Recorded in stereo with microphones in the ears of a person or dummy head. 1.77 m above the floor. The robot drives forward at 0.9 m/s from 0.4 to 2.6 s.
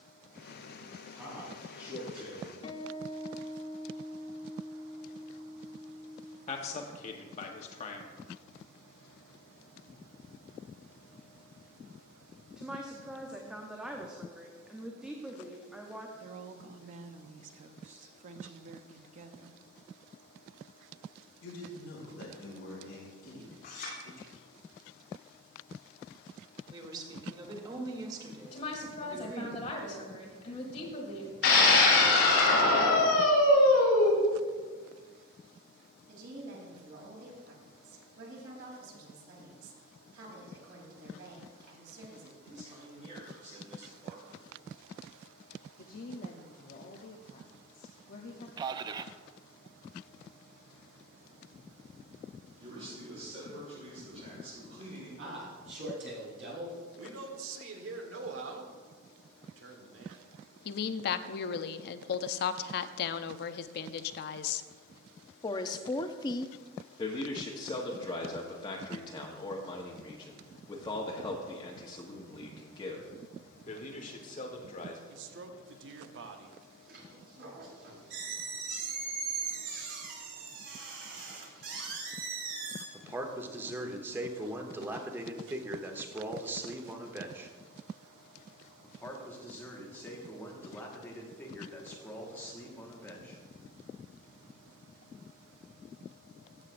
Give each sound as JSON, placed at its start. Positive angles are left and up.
{"t": 1.2, "sound": "a man speaking", "side_deg": -5, "distance_m": 3.5}
{"t": 2.6, "sound": "a guitar", "side_deg": 30, "distance_m": 0.6}
{"t": 6.5, "sound": "a man speaking", "side_deg": 40, "distance_m": 0.9}
{"t": 12.6, "sound": "a woman speaking", "side_deg": -5, "distance_m": 0.7}
{"t": 16.2, "sound": "a woman speaking", "side_deg": -40, "distance_m": 0.6}
{"t": 21.4, "sound": "a man speaking", "side_deg": 80, "distance_m": 2.0}
{"t": 23.6, "sound": "a clink", "side_deg": 55, "distance_m": 3.0}
{"t": 26.7, "sound": "a woman speaking", "side_deg": -30, "distance_m": 1.7}
{"t": 28.5, "sound": "a woman speaking", "side_deg": 40, "distance_m": 1.7}
{"t": 31.4, "sound": "a scream", "side_deg": 75, "distance_m": 2.5}
{"t": 36.1, "sound": "a woman speaking", "side_deg": -70, "distance_m": 3.5}
{"t": 42.4, "sound": "a man speaking", "side_deg": -40, "distance_m": 2.5}
{"t": 45.8, "sound": "a woman speaking", "side_deg": 50, "distance_m": 0.6}
{"t": 48.6, "sound": "a man speaking", "side_deg": -30, "distance_m": 0.5}
{"t": 52.6, "sound": "a man speaking", "side_deg": -45, "distance_m": 4.0}
{"t": 55.2, "sound": "a man speaking", "side_deg": -65, "distance_m": 4.0}
{"t": 56.9, "sound": "a man speaking", "side_deg": -80, "distance_m": 1.4}
{"t": 60.6, "sound": "a woman speaking", "side_deg": 65, "distance_m": 0.5}
{"t": 65.4, "sound": "a woman speaking", "side_deg": 25, "distance_m": 0.5}
{"t": 67.0, "sound": "a man speaking", "side_deg": 30, "distance_m": 1.0}
{"t": 73.7, "sound": "a man speaking", "side_deg": 45, "distance_m": 1.2}
{"t": 75.1, "sound": "a man speaking", "side_deg": -75, "distance_m": 0.9}
{"t": 76.9, "sound": "a squeak", "side_deg": -70, "distance_m": 2.5}
{"t": 82.9, "sound": "a man speaking", "side_deg": -20, "distance_m": 1.0}
{"t": 88.8, "sound": "a man speaking", "side_deg": 15, "distance_m": 1.4}